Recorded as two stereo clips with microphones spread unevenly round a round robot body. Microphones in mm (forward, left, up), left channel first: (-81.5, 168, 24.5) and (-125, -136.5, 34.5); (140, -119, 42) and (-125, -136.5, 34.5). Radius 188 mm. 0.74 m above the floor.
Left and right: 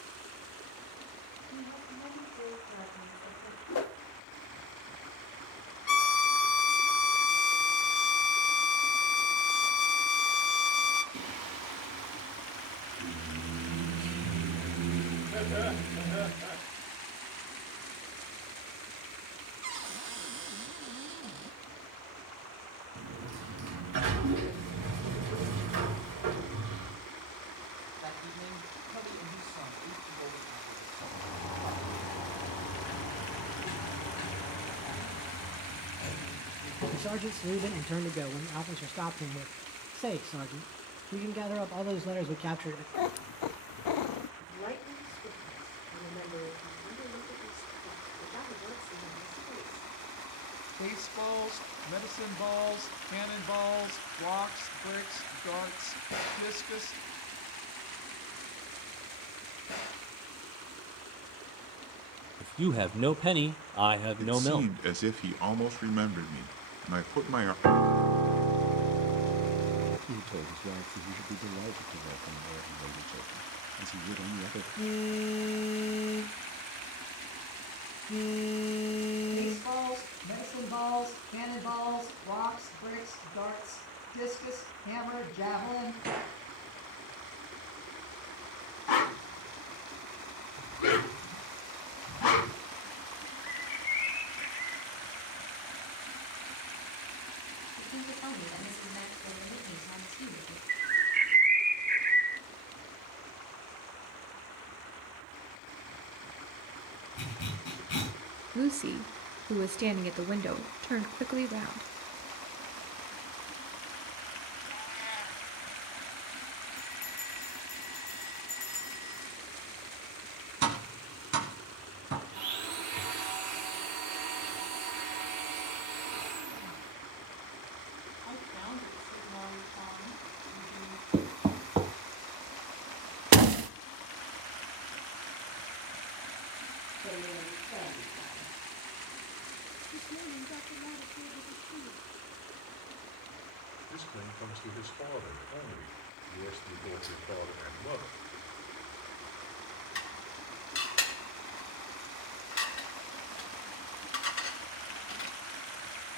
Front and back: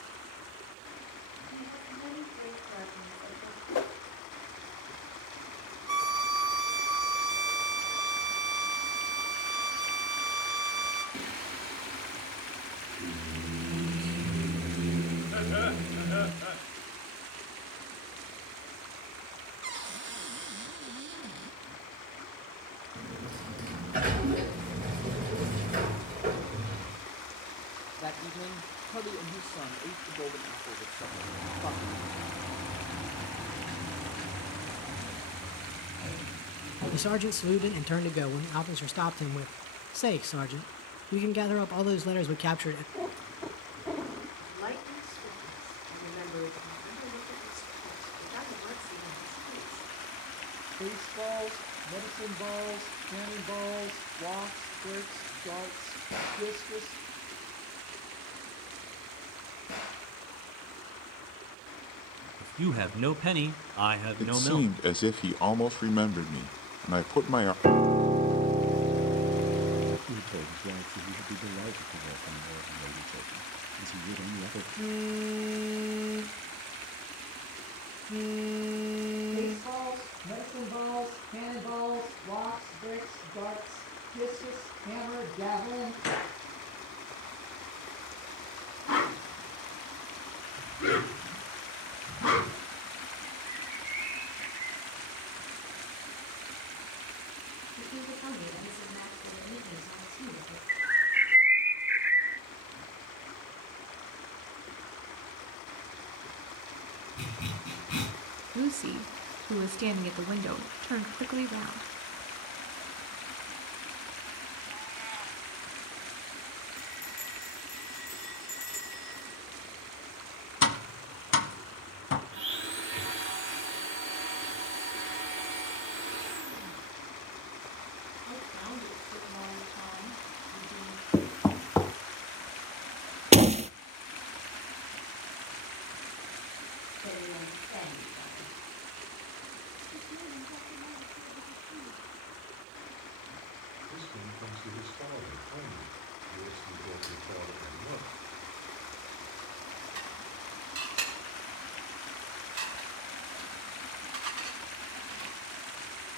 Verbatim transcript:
That evening, Cuddy and his son ate the golden apple with some fun. The sergeant saluted and turned to go when the officer stopped him with, "Say, Sergeant, we can gather up all those letters we captured at..." Lightning swiftness, and remember, if you never look at these scripts, without a blood scene in his face. Baseballs, medicine balls, cannonballs, rocks, bricks, darts, discus. If you have no penny, I have no milk. It seemed as if he almost remembered me, and I put my arm... He told his wife that he should be delighted to welcome all the lady children, as he would any other. Baseballs, medicine balls, cannonballs, rocks, bricks, darts, discus, hammer, javelin. Lucy, who was standing at the window, turned quickly round. To his father, Henry. He asked me both his father and mother.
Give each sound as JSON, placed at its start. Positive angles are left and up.
{"t": 1.5, "sound": "a woman speaking", "azimuth_deg": 30, "distance_m": 4.5}
{"t": 3.7, "sound": "a whoosh", "azimuth_deg": 40, "distance_m": 0.6}
{"t": 5.9, "sound": "a violin", "azimuth_deg": 105, "distance_m": 0.7}
{"t": 11.1, "sound": "singing", "azimuth_deg": -120, "distance_m": 2.5}
{"t": 15.3, "sound": "laughter", "azimuth_deg": -15, "distance_m": 3.5}
{"t": 19.6, "sound": "a cupboard door", "azimuth_deg": -145, "distance_m": 1.2}
{"t": 22.9, "sound": "a sliding door", "azimuth_deg": -115, "distance_m": 2.5}
{"t": 28.0, "sound": "a man speaking", "azimuth_deg": -70, "distance_m": 1.7}
{"t": 31.0, "sound": "a sliding door", "azimuth_deg": 90, "distance_m": 3.0}
{"t": 36.9, "sound": "a man speaking", "azimuth_deg": -10, "distance_m": 0.6}
{"t": 42.9, "sound": "a cat meowing", "azimuth_deg": 95, "distance_m": 0.5}
{"t": 44.4, "sound": "a woman speaking", "azimuth_deg": 15, "distance_m": 3.0}
{"t": 50.8, "sound": "a woman speaking", "azimuth_deg": 105, "distance_m": 1.1}
{"t": 56.1, "sound": "a gunshot", "azimuth_deg": 50, "distance_m": 3.5}
{"t": 62.4, "sound": "a man speaking", "azimuth_deg": -175, "distance_m": 0.7}
{"t": 64.2, "sound": "a man speaking", "azimuth_deg": -65, "distance_m": 0.8}
{"t": 67.6, "sound": "a piano", "azimuth_deg": -110, "distance_m": 0.7}
{"t": 70.1, "sound": "a man speaking", "azimuth_deg": -145, "distance_m": 1.0}
{"t": 74.8, "sound": "a phone buzzing", "azimuth_deg": 110, "distance_m": 0.5}
{"t": 79.3, "sound": "a woman speaking", "azimuth_deg": 90, "distance_m": 6.5}
{"t": 86.0, "sound": "a gunshot", "azimuth_deg": -30, "distance_m": 2.5}
{"t": 88.9, "sound": "a whoosh", "azimuth_deg": 60, "distance_m": 0.8}
{"t": 93.2, "sound": "a bird", "azimuth_deg": 125, "distance_m": 3.0}
{"t": 97.7, "sound": "a woman speaking", "azimuth_deg": 60, "distance_m": 6.5}
{"t": 100.7, "sound": "a bird", "azimuth_deg": -105, "distance_m": 0.6}
{"t": 107.2, "sound": "a zipper", "azimuth_deg": 55, "distance_m": 8.0}
{"t": 108.5, "sound": "a woman speaking", "azimuth_deg": -160, "distance_m": 1.1}
{"t": 114.7, "sound": "a cat meowing", "azimuth_deg": 145, "distance_m": 2.5}
{"t": 116.8, "sound": "a bell", "azimuth_deg": 50, "distance_m": 7.5}
{"t": 120.6, "sound": "tapping", "azimuth_deg": -35, "distance_m": 1.5}
{"t": 122.3, "sound": "a blender", "azimuth_deg": -135, "distance_m": 3.0}
{"t": 128.2, "sound": "a woman speaking", "azimuth_deg": 55, "distance_m": 7.0}
{"t": 131.1, "sound": "knocking", "azimuth_deg": -65, "distance_m": 0.6}
{"t": 133.3, "sound": "a door slam", "azimuth_deg": -105, "distance_m": 0.6}
{"t": 137.0, "sound": "a woman speaking", "azimuth_deg": 5, "distance_m": 7.0}
{"t": 139.9, "sound": "a woman speaking", "azimuth_deg": 125, "distance_m": 2.0}
{"t": 143.9, "sound": "a man speaking", "azimuth_deg": 125, "distance_m": 3.5}
{"t": 147.0, "sound": "a snare drum", "azimuth_deg": 15, "distance_m": 6.5}
{"t": 149.9, "sound": "dishes clattering", "azimuth_deg": 130, "distance_m": 2.0}